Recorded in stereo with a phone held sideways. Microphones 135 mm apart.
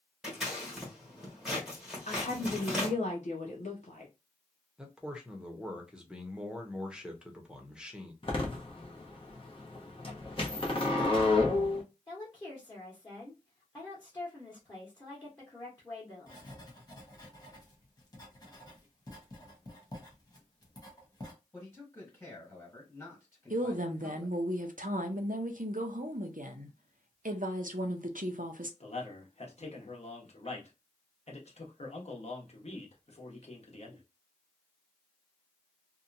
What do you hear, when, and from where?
0.2 s scissors: 5° right (ahead or behind), 1.3 m
2.1 s a woman speaking: 65° left (ahead or behind), 0.6 m
4.8 s a man speaking: 5° right (ahead or behind), 0.8 m
8.2 s a door slam: 40° left (ahead or behind), 0.8 m
12.1 s a woman speaking: 20° left (ahead or behind), 1.1 m
16.3 s writing: 30° left (ahead or behind), 1.1 m
21.5 s a man speaking: 15° left (ahead or behind), 1.4 m
23.5 s a woman speaking: 85° right, 0.6 m
28.8 s a man speaking: 50° left (ahead or behind), 1.0 m